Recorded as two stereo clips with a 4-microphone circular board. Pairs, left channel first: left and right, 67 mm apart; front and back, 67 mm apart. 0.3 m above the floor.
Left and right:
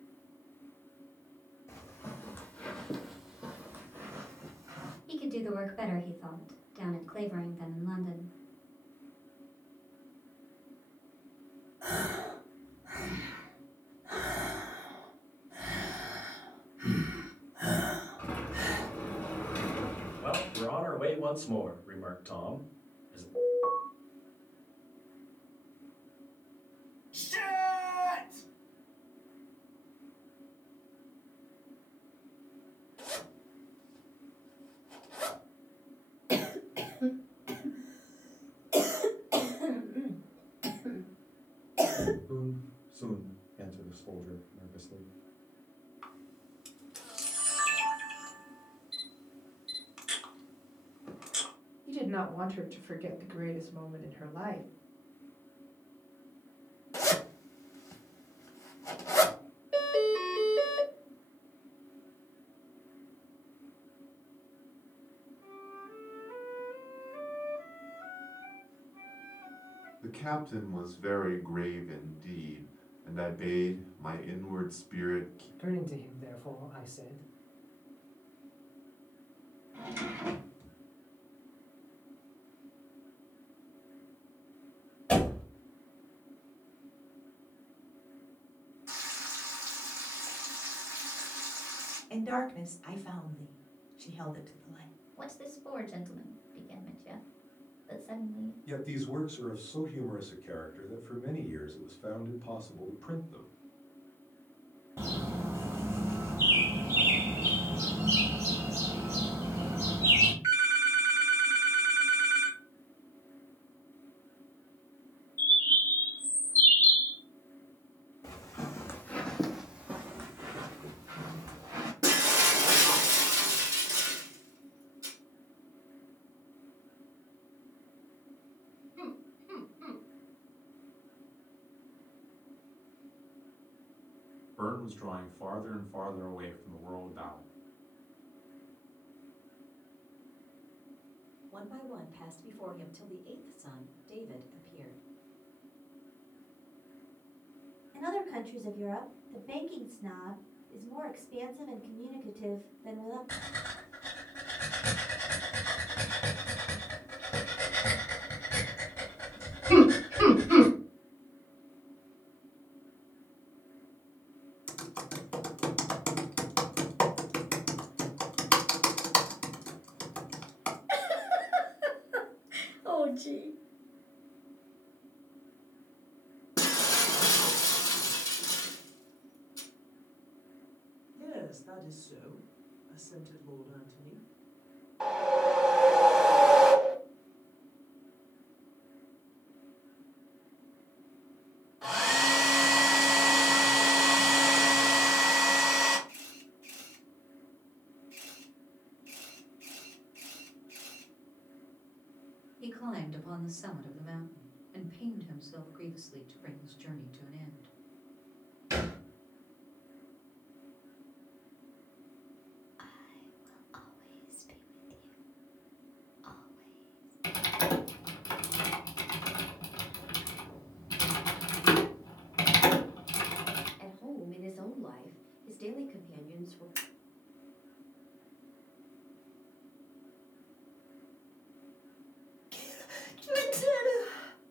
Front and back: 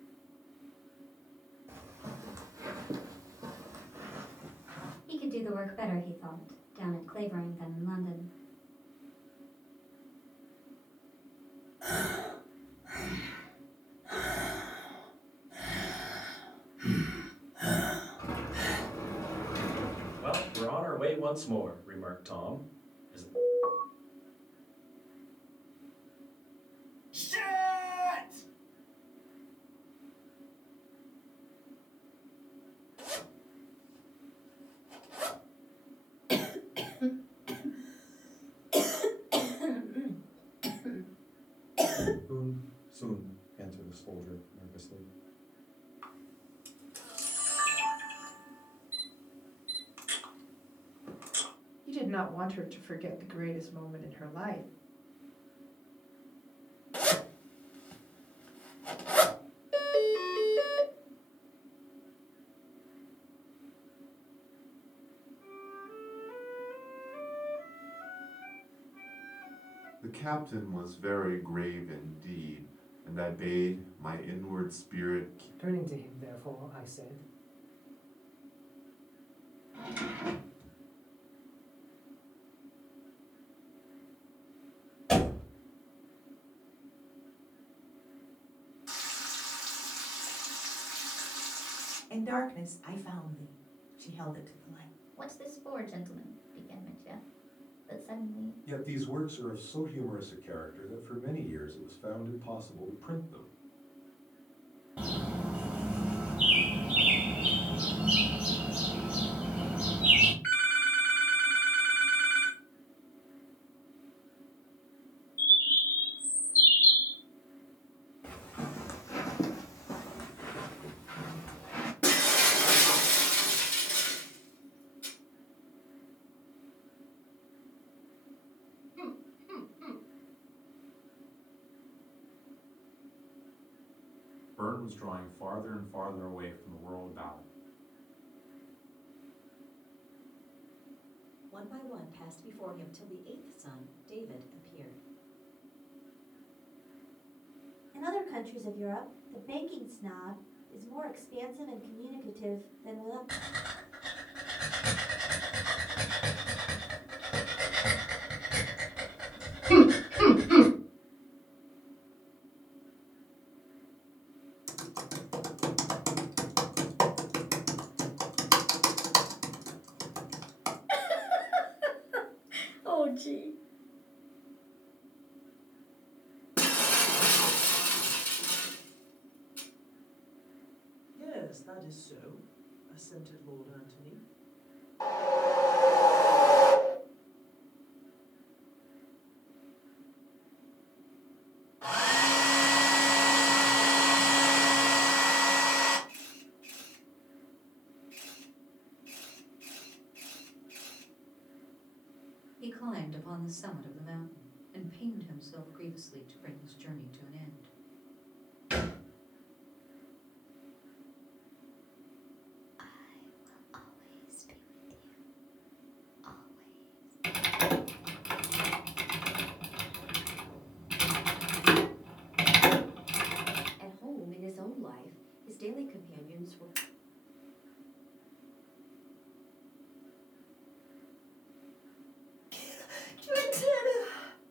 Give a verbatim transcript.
He could do the work better, he thought, down at Clavering than in London. Well, we're on our way once more, remarked Tom. Is Shit! Soon, soon, answered the soldier nervously. He did not want her to forget the greatest moment in her life. The captain was very grave indeed, and I bade my inward spirit... Turning to him, therefore, I said, In darkness I found thee. She held it to the light. What's this for, gentlemen? Began Mitya. But suddenly... Yet these works are of so humorous a character that for many years it was found impossible to print them. Byrne was drawing farther and farther away from the world about him. One by one passed before him till the eighth son, David, appeared. In other countries of Europe, the banking snob is more expansive and communicative than with us. Gee. Yes, that is so, assented Lord Antony. He climbed upon the summit of the mountain and pained himself grievously to bring his journey to an end. I will always be with you. Always. At home, in his own life, his daily companions were...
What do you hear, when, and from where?
1.7 s footsteps: 130° left, 1.0 m; by 5.0 s 120° right, 1.2 m
5.1 s a woman speaking: 10° left, 1.3 m
11.8 s a gasp: 95° right, 2 m
18.2 s a sliding door: 30° left, 0.7 m
20.2 s a man speaking: 115° left, 1.0 m
23.4 s an alarm: 20° right, 1.7 m
27.1 s a shout: 130° left, 1.1 m
33.0 s a zipper: 135° left, 1.4 m
36.3 s a cough: 80° right, 1.2 m
42.3 s a man speaking: 75° right, 1.0 m
46.0 s a camera shutter: 160° right, 0.8 m
51.9 s a woman speaking: 110° right, 1.3 m
56.9 s a zipper: 65° left, 0.5 m
59.7 s a doorbell: 70° right, 1.3 m
65.4 s a flute: 95° right, 1.7 m
70.0 s a man speaking: 155° left, 1.3 m
75.6 s a man speaking: 140° left, 1.2 m
79.7 s a drawer: 125° right, 0.9 m
85.1 s a door slam: 65° left, 0.8 m
88.9 s frying: 85° right, 2 m
92.1 s a woman speaking: 25° left, 1.1 m
95.2 s a woman speaking: 40° left, 1.0 m
98.7 s a man speaking: 30° left, 1.4 m
105.0 s a bird: 115° right, 0.6 m
110.4 s a phone ringing: 60° right, 2 m
115.4 s a bird: 40° left, 0.8 m
118.2 s footsteps: 65° left, 0.9 m; by 121.9 s 60° right, 1.7 m
122.0 s breaking glass: 65° right, 1.5 m
129.0 s laughter: 115° right, 1.9 m
134.6 s a man speaking: 25° right, 1.7 m
141.5 s a woman speaking: 115° right, 1.1 m
147.9 s a woman speaking: 140° right, 1.2 m
153.3 s breathing: 110° left, 1.1 m
159.7 s laughter: 95° right, 2 m
164.7 s typing on a keyboard: 155° left, 0.5 m
170.9 s a giggle: 60° right, 0.7 m
176.6 s breaking glass: 65° left, 0.6 m
181.2 s a woman speaking: 75° right, 1.8 m
185.0 s a whoosh: 10° right, 0.6 m
191.8 s a hair dryer: 10° right, 1.3 m
196.1 s a camera shutter: 55° right, 2 m
202.6 s a woman speaking: 130° right, 1.3 m
208.7 s a thud: 110° right, 1.5 m
212.8 s whispering: 115° left, 0.9 m
217.2 s typing on a keyboard: 100° left, 0.6 m
223.8 s a woman speaking: 110° left, 0.9 m
226.8 s scissors: 90° right, 1.8 m
232.5 s a sneeze: 25° left, 1.4 m